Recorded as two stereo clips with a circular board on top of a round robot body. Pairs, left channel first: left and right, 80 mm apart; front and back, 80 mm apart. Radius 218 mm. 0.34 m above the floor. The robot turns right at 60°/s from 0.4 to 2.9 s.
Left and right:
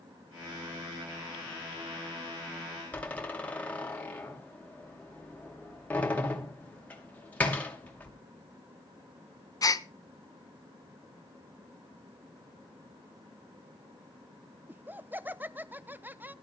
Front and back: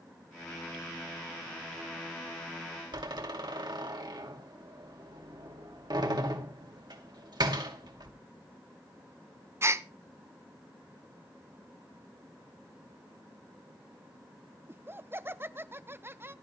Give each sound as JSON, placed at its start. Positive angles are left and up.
{"t": 2.9, "sound": "a door slam", "azimuth_deg": 160, "distance_m": 2.5}
{"t": 9.6, "sound": "a gasp", "azimuth_deg": 125, "distance_m": 0.8}
{"t": 14.7, "sound": "laughter", "azimuth_deg": -140, "distance_m": 0.9}